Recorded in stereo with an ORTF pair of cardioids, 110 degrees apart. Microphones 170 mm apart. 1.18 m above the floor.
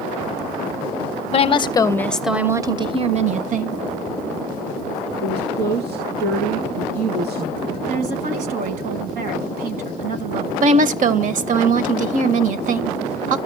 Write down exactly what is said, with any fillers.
But I must go, miss, though I'm wanting to hear many a thing. It was close, dirty, and evil something. There is a funny story told of Barrett, the painter, another lover. But I must go, miss, though I'm wanting to hear many a thing. I'll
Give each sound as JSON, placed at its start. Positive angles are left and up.
{"t": 1.3, "sound": "a woman speaking", "azimuth_deg": 40, "distance_m": 0.8}
{"t": 5.2, "sound": "a woman speaking", "azimuth_deg": -70, "distance_m": 2.0}
{"t": 7.9, "sound": "a woman speaking", "azimuth_deg": -55, "distance_m": 1.2}
{"t": 10.6, "sound": "a woman speaking", "azimuth_deg": -50, "distance_m": 0.9}